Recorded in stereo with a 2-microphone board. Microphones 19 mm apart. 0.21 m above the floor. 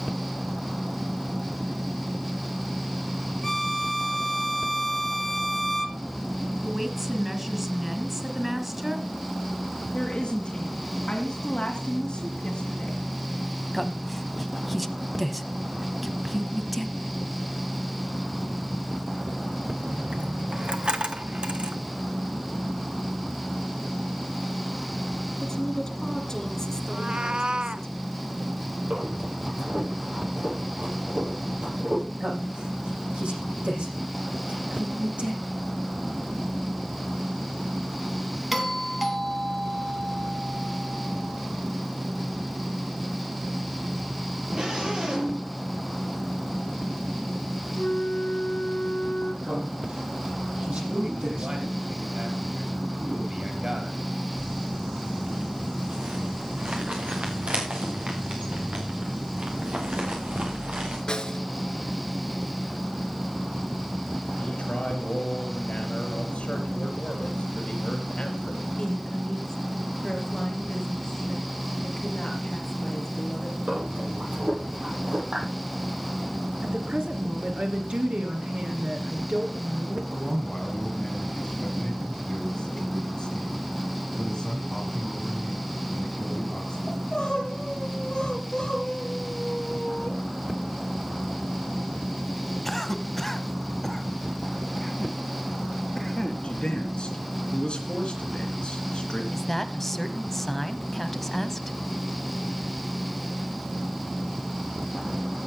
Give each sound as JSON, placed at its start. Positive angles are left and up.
{"t": 3.4, "sound": "a violin", "side_deg": 10, "distance_m": 0.8}
{"t": 6.6, "sound": "a woman speaking", "side_deg": -15, "distance_m": 2.5}
{"t": 9.9, "sound": "a woman speaking", "side_deg": 45, "distance_m": 2.0}
{"t": 13.7, "sound": "a man speaking", "side_deg": -5, "distance_m": 1.1}
{"t": 19.8, "sound": "a dropped coin", "side_deg": -55, "distance_m": 0.9}
{"t": 25.4, "sound": "a woman speaking", "side_deg": 25, "distance_m": 2.5}
{"t": 26.9, "sound": "a cat meowing", "side_deg": -50, "distance_m": 0.6}
{"t": 28.9, "sound": "breathing", "side_deg": -75, "distance_m": 7.0}
{"t": 32.2, "sound": "a man speaking", "side_deg": -80, "distance_m": 8.0}
{"t": 38.5, "sound": "a doorbell", "side_deg": -10, "distance_m": 2.5}
{"t": 44.5, "sound": "a scream", "side_deg": -35, "distance_m": 5.5}
{"t": 47.8, "sound": "a flute", "side_deg": 60, "distance_m": 0.7}
{"t": 49.4, "sound": "a man speaking", "side_deg": -75, "distance_m": 8.0}
{"t": 50.8, "sound": "a man speaking", "side_deg": -45, "distance_m": 4.5}
{"t": 54.4, "sound": "crumpling", "side_deg": -65, "distance_m": 3.5}
{"t": 61.1, "sound": "a snare drum", "side_deg": 40, "distance_m": 0.9}
{"t": 64.4, "sound": "a man speaking", "side_deg": 70, "distance_m": 3.0}
{"t": 68.8, "sound": "a woman speaking", "side_deg": 30, "distance_m": 4.0}
{"t": 73.7, "sound": "breathing", "side_deg": -80, "distance_m": 9.5}
{"t": 75.3, "sound": "a clap", "side_deg": -55, "distance_m": 6.0}
{"t": 76.6, "sound": "a woman speaking", "side_deg": -70, "distance_m": 3.0}
{"t": 80.1, "sound": "a man speaking", "side_deg": 35, "distance_m": 1.7}
{"t": 86.9, "sound": "crying", "side_deg": 35, "distance_m": 3.5}
{"t": 92.7, "sound": "a cough", "side_deg": 10, "distance_m": 1.0}
{"t": 96.4, "sound": "a man speaking", "side_deg": 50, "distance_m": 3.0}
{"t": 99.3, "sound": "a woman speaking", "side_deg": 10, "distance_m": 1.0}